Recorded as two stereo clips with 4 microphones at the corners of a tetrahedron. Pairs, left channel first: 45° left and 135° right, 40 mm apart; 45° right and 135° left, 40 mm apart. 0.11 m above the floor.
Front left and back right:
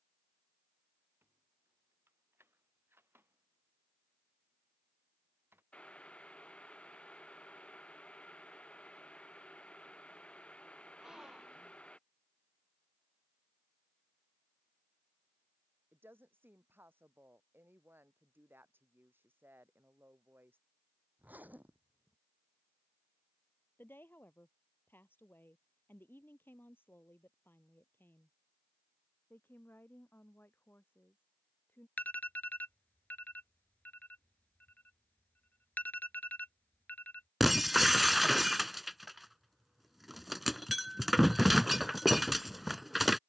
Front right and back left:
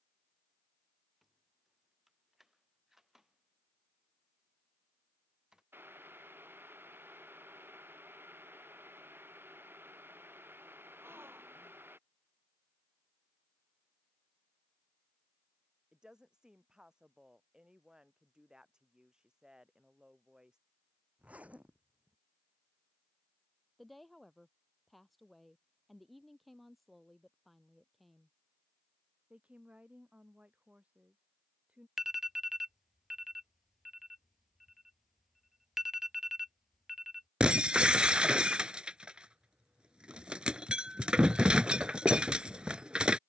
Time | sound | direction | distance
1.2 | keys jangling | 140° right | ?
5.7 | boiling | 105° left | ?
11.0 | a gasp | 150° left | ?
15.9 | a woman speaking | 155° right | ?
21.2 | a zipper | 175° right | ?
23.8 | a woman speaking | 40° left | ?
29.3 | a woman speaking | 75° left | ?
32.0 | an alarm | 55° left | ?
37.4 | breaking glass | 145° left | ?